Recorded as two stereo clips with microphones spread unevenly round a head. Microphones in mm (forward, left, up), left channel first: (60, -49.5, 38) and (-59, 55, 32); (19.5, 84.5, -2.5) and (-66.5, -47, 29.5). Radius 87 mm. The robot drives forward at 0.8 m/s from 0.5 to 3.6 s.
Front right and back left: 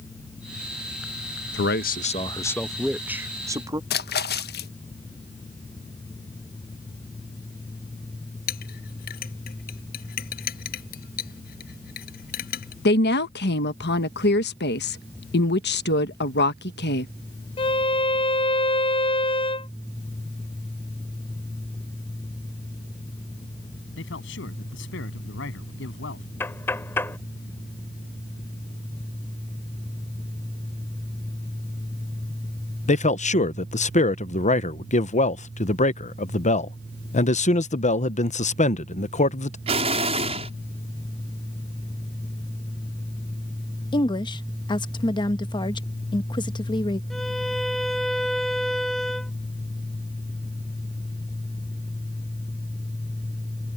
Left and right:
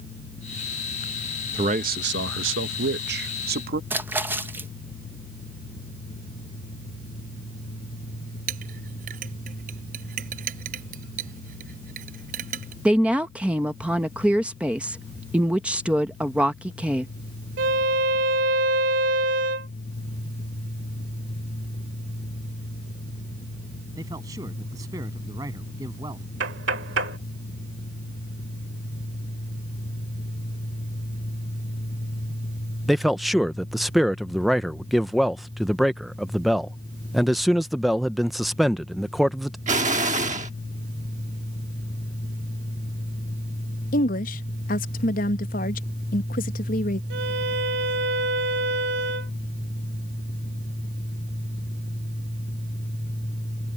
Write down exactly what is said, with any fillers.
Teresa saw herself rich. Surprise. They now came upon a clear space in which stood a rocky cave. They felt sure that the spirit of the writer would give wealth. They felt sure that the spirit of the writer would give wealth to the breaker of the bell, and as soon as the bell had been suspended in the court of the... English? Asked Madame Defarge, inquisitively raising.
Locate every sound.
1.5 s a man speaking: 60° right; by 3.8 s 150° right
3.9 s a splash: 40° right
8.5 s a clink: 75° right
12.8 s a woman speaking: 35° right
17.6 s a violin: 100° right
24.0 s a man speaking: 55° right
26.4 s knocking: 120° right
32.9 s a man speaking: 20° right
39.7 s an explosion: 170° right
43.9 s a woman speaking: 20° left
47.1 s a violin: 130° right